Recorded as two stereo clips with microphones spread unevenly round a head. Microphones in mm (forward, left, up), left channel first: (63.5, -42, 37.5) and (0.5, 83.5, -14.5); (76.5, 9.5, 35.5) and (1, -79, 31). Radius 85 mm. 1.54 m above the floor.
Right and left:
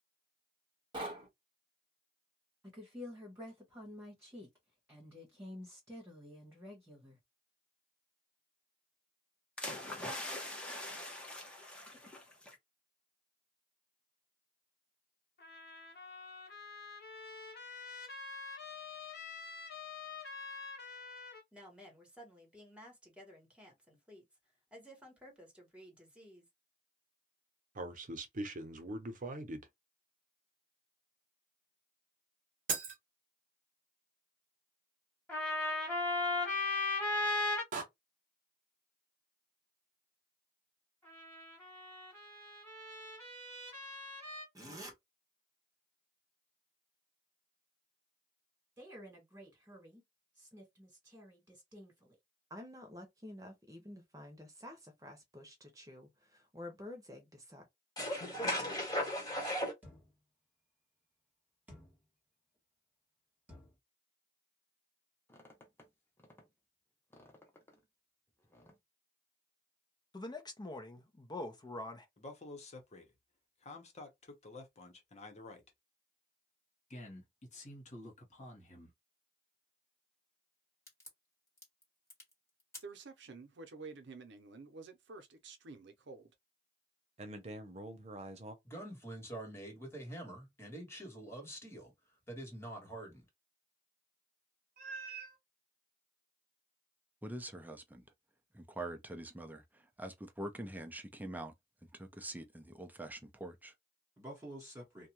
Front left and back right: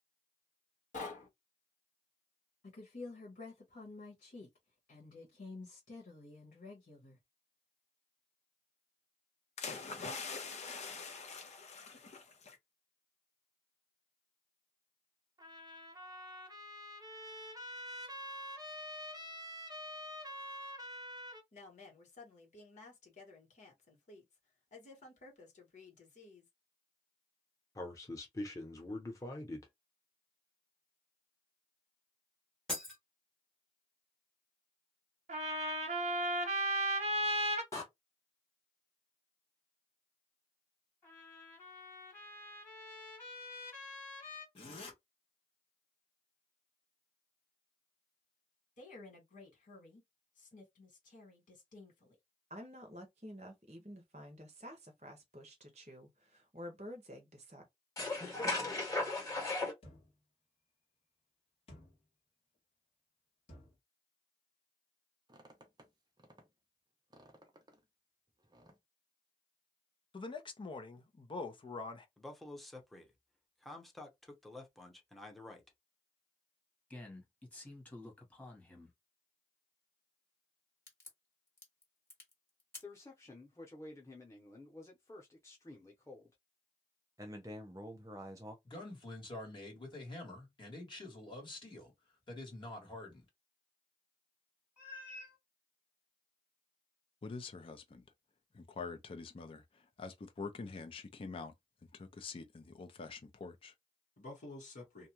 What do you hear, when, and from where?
0.9 s knocking: 50° left, 1.4 m
2.6 s a woman speaking: 50° left, 1.2 m
9.6 s a splash: 25° left, 0.9 m
15.4 s a trumpet: 70° right, 0.9 m
21.5 s a woman speaking: 30° left, 1.4 m
27.8 s a man speaking: 115° left, 0.7 m
32.7 s breaking glass: 130° left, 1.0 m
35.3 s a trumpet: 125° right, 0.8 m
37.7 s a door slam: 100° left, 0.8 m
41.0 s a trumpet: 15° right, 2 m
44.5 s a zipper: 35° left, 1.3 m
48.8 s a woman speaking: 40° left, 1.7 m
52.5 s a woman speaking: 160° right, 0.5 m
58.0 s dishes clattering: 10° right, 1.6 m
59.8 s a thud: 30° left, 1.5 m
65.3 s a squeak: 95° right, 0.6 m
70.1 s a man speaking: straight ahead, 0.8 m
72.2 s a man speaking: 40° right, 0.9 m
76.9 s a man speaking: 30° right, 1.4 m
80.9 s a crack: 15° right, 1.8 m
82.8 s a man speaking: 125° left, 0.6 m
87.2 s a man speaking: 160° left, 0.5 m
88.7 s a man speaking: 5° left, 1.6 m
94.8 s a cat meowing: 150° left, 1.0 m
97.2 s a man speaking: 25° left, 0.5 m
104.2 s a man speaking: 45° left, 1.5 m